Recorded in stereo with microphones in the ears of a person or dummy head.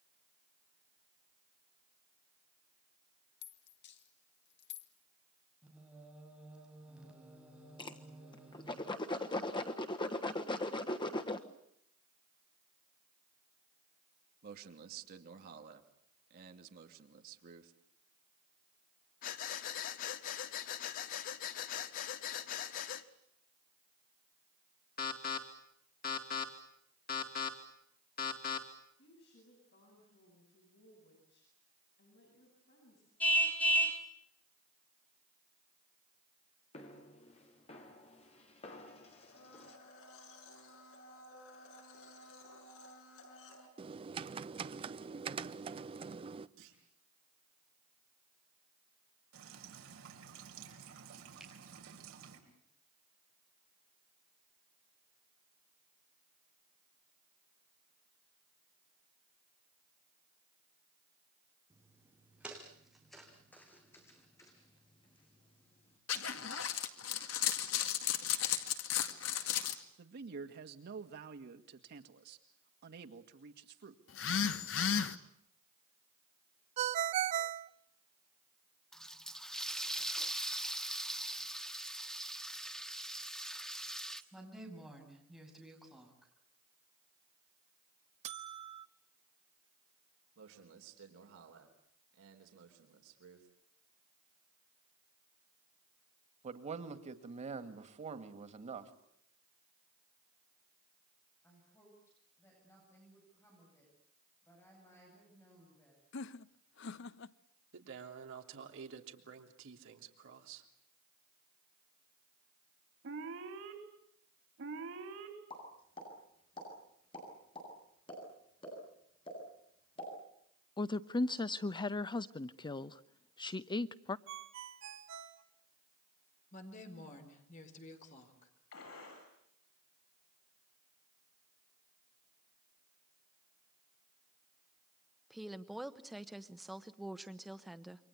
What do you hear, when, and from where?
3.4 s a rattle: 60° left (ahead or behind), 1.5 m
5.6 s singing: 5° right (ahead or behind), 6 m
7.8 s a whoosh: 30° left (ahead or behind), 1.3 m
14.4 s a man speaking: 50° right (ahead or behind), 2.5 m
19.2 s breathing: 50° left (ahead or behind), 1.1 m
25.0 s an alarm: 50° left (ahead or behind), 2.5 m
29.0 s a woman speaking: 65° left (ahead or behind), 8.5 m
33.2 s a car horn: 10° left (ahead or behind), 4 m
36.7 s footsteps: 35° left (ahead or behind), 4.5 m
39.2 s a blender: 85° left, 6 m
43.8 s typing on a keyboard: 25° right (ahead or behind), 0.6 m
46.6 s a clunk: 80° right, 7.5 m
49.3 s dripping: 80° right, 4.5 m
51.4 s a finger snap: centre (ahead or behind), 8.5 m
61.7 s footsteps: 15° right (ahead or behind), 5.5 m; by 66.0 s 35° left (ahead or behind), 6.5 m
66.1 s a zipper: 75° left (ahead or behind), 1.9 m
70.0 s a man speaking: 55° right (ahead or behind), 1.8 m
74.1 s a phone buzzing: 65° left (ahead or behind), 1.2 m
76.8 s a ringtone: 40° right (ahead or behind), 0.6 m
78.9 s a running tap: 5° left (ahead or behind), 1.1 m
84.3 s a woman speaking: centre (ahead or behind), 6.5 m
88.2 s a buzzer: 40° right (ahead or behind), 1.0 m
90.3 s a man speaking: 85° right, 3.5 m
96.4 s a man speaking: 35° right (ahead or behind), 2 m
101.4 s a woman speaking: 15° left (ahead or behind), 9 m
106.1 s laughter: 70° left (ahead or behind), 0.9 m
107.7 s a man speaking: 70° right (ahead or behind), 3 m
113.0 s an alarm: 70° right (ahead or behind), 4.5 m
115.5 s a pop: 30° left (ahead or behind), 8.5 m
120.8 s a woman speaking: 25° left (ahead or behind), 0.7 m
124.3 s a ringtone: 75° right (ahead or behind), 2.5 m
126.5 s a woman speaking: 45° left (ahead or behind), 4 m
128.7 s a gunshot: 75° left (ahead or behind), 8.5 m
135.3 s a woman speaking: 5° right (ahead or behind), 1.0 m